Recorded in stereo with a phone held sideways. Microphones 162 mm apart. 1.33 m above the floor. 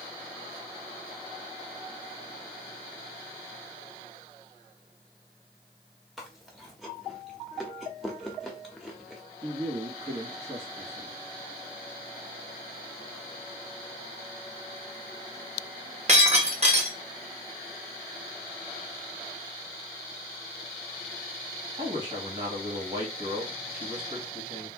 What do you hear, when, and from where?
6.2 s chewing: centre (ahead or behind), 0.9 m
9.4 s a man speaking: 55° right (ahead or behind), 1.4 m
16.1 s breaking glass: 40° right (ahead or behind), 0.9 m
21.8 s a man speaking: 50° right (ahead or behind), 1.2 m